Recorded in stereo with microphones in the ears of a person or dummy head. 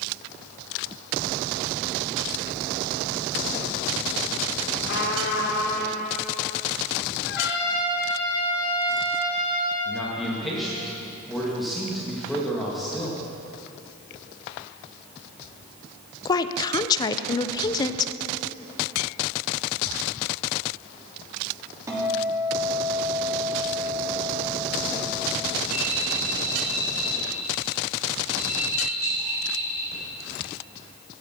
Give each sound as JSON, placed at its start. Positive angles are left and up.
{"t": 4.9, "sound": "a trumpet", "side_deg": 65, "distance_m": 2.5}
{"t": 7.2, "sound": "a trumpet", "side_deg": 65, "distance_m": 3.0}
{"t": 9.8, "sound": "a man speaking", "side_deg": 5, "distance_m": 1.6}
{"t": 16.2, "sound": "a woman speaking", "side_deg": 25, "distance_m": 0.5}
{"t": 21.9, "sound": "a guitar", "side_deg": -20, "distance_m": 3.0}
{"t": 25.6, "sound": "a rattle", "side_deg": -45, "distance_m": 4.0}